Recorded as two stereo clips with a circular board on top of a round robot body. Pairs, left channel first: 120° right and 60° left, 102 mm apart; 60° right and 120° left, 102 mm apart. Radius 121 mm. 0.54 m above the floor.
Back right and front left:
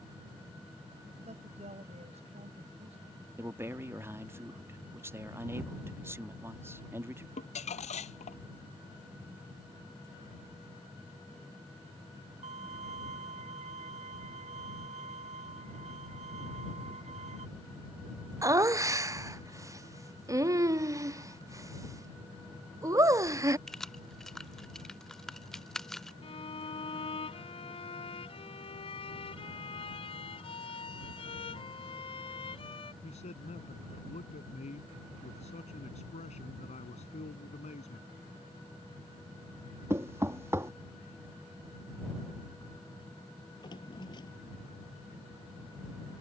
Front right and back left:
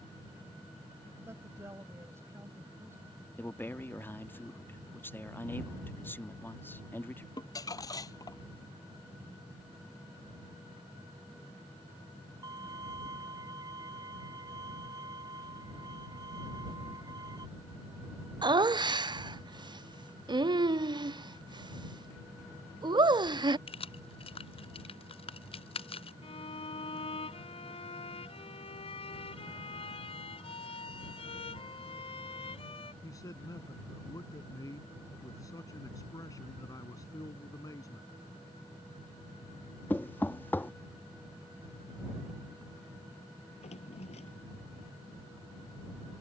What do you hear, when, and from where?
1.2 s a woman speaking: 55° left
3.4 s a man speaking: straight ahead
7.4 s crumpling: 115° right
12.4 s a violin: 65° left
18.4 s laughter: 105° left
23.7 s keys jangling: 35° right
26.2 s a violin: 90° right
33.0 s a man speaking: 120° right
39.9 s knocking: 5° left
43.5 s a drawer: 75° right